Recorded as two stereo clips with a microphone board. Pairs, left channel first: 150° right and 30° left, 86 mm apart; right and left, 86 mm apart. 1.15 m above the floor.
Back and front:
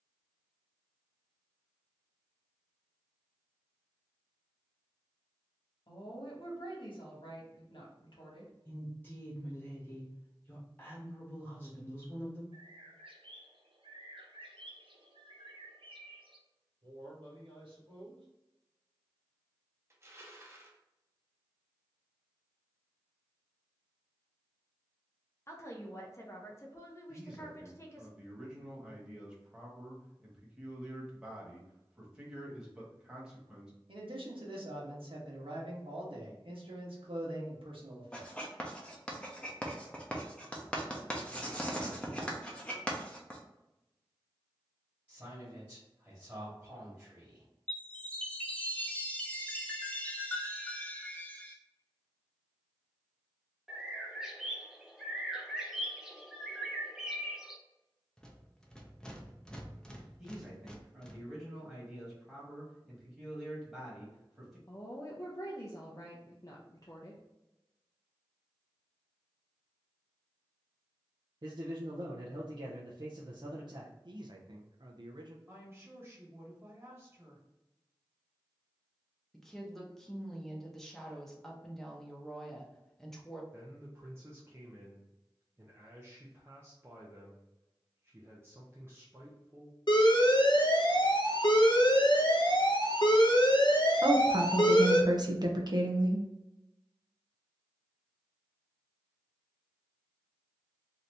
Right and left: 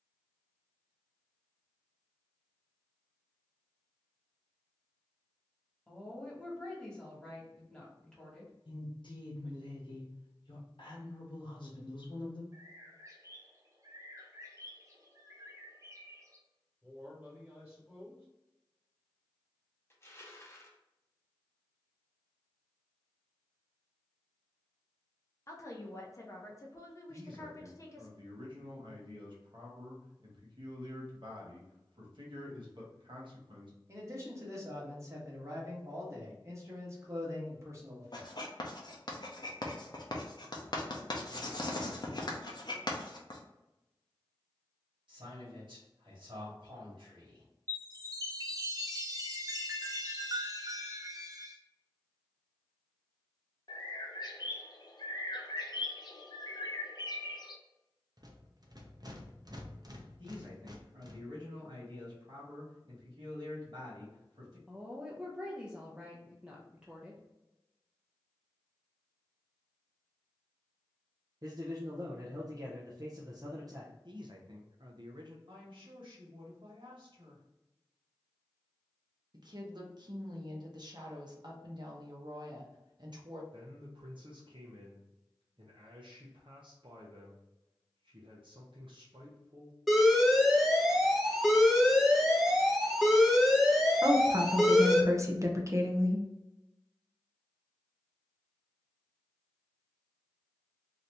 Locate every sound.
5.9 s a woman speaking: 170° right, 1.3 m
8.7 s a woman speaking: 85° right, 1.2 m
12.5 s a bird: 35° left, 0.6 m
16.8 s a man speaking: 15° left, 1.4 m
19.9 s crushing: 30° right, 0.6 m
25.5 s a woman speaking: 115° right, 0.7 m
27.1 s a man speaking: 110° left, 1.3 m
33.9 s a man speaking: 35° left, 1.1 m
38.1 s writing: 75° right, 0.7 m
45.1 s a man speaking: 100° left, 1.4 m
47.7 s a chime: 135° left, 0.6 m
53.7 s a bird: 55° right, 0.6 m
58.2 s a rattle: 130° left, 0.5 m
60.2 s a man speaking: 110° left, 1.4 m
64.7 s a woman speaking: 165° left, 0.5 m
71.4 s a man speaking: 50° left, 0.6 m
74.0 s a man speaking: 60° left, 0.6 m
75.5 s a woman speaking: 90° left, 1.6 m
79.3 s a woman speaking: 125° left, 0.7 m
83.5 s a man speaking: 90° left, 0.6 m
89.9 s an alarm: straight behind, 0.5 m
94.0 s a woman speaking: 45° left, 0.6 m